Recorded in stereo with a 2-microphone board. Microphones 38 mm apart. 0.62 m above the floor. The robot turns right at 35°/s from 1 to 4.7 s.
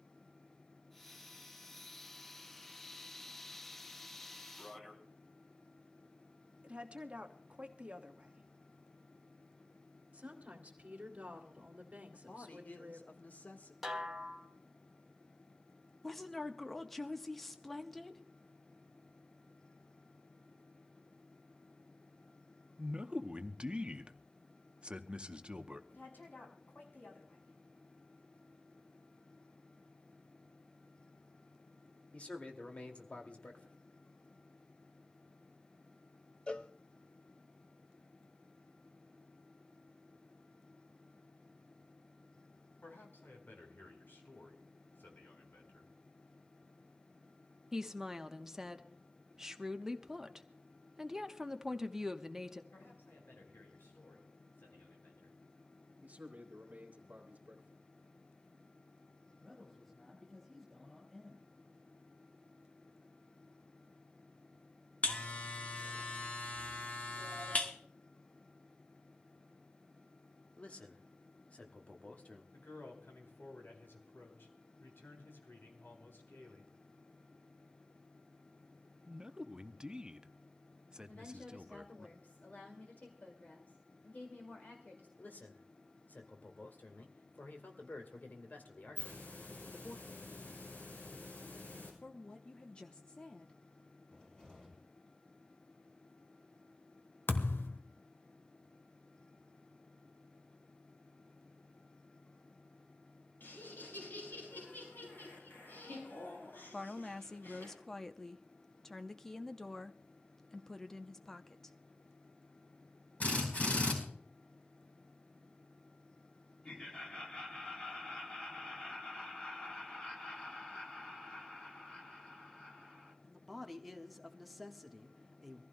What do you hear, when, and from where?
4.6 s a man speaking: 25° left (ahead or behind), 5 m; by 5.0 s 20° left (ahead or behind), 5 m
6.6 s a woman speaking: 30° right (ahead or behind), 1.2 m
10.1 s a woman speaking: 40° right (ahead or behind), 2.5 m
12.0 s a man speaking: 50° left (ahead or behind), 1.4 m
13.8 s a snare drum: 5° right (ahead or behind), 1.7 m
16.0 s a woman speaking: 5° left (ahead or behind), 0.9 m
22.8 s a man speaking: 25° right (ahead or behind), 0.7 m
25.9 s a woman speaking: 55° left (ahead or behind), 6 m
32.1 s a man speaking: 35° left (ahead or behind), 2 m
36.5 s a cowbell: 25° left (ahead or behind), 0.6 m
42.8 s a man speaking: 65° left (ahead or behind), 4 m
47.7 s a woman speaking: 10° right (ahead or behind), 0.8 m
52.7 s a man speaking: 70° left (ahead or behind), 8 m
56.0 s a man speaking: 40° right (ahead or behind), 3 m
59.4 s a man speaking: 5° left (ahead or behind), 9 m
65.0 s a buzzer: 40° left (ahead or behind), 1.3 m
70.6 s a man speaking: 40° left (ahead or behind), 1.4 m
72.5 s a man speaking: 80° left, 4 m
79.1 s a man speaking: 20° right (ahead or behind), 0.6 m
81.1 s a woman speaking: 50° left (ahead or behind), 2 m
85.2 s a man speaking: 55° left (ahead or behind), 2.5 m
89.0 s a hiss: 65° left (ahead or behind), 6 m
92.0 s a woman speaking: 30° left (ahead or behind), 0.9 m
94.1 s a cupboard door: 25° left (ahead or behind), 4.5 m
97.3 s a thud: 75° left (ahead or behind), 1.0 m
103.4 s laughter: 70° left (ahead or behind), 8.5 m
106.7 s a woman speaking: 15° left (ahead or behind), 0.6 m
113.2 s a drill: 50° left (ahead or behind), 4.5 m
116.6 s laughter: 30° left (ahead or behind), 5 m
123.2 s a man speaking: centre (ahead or behind), 1.2 m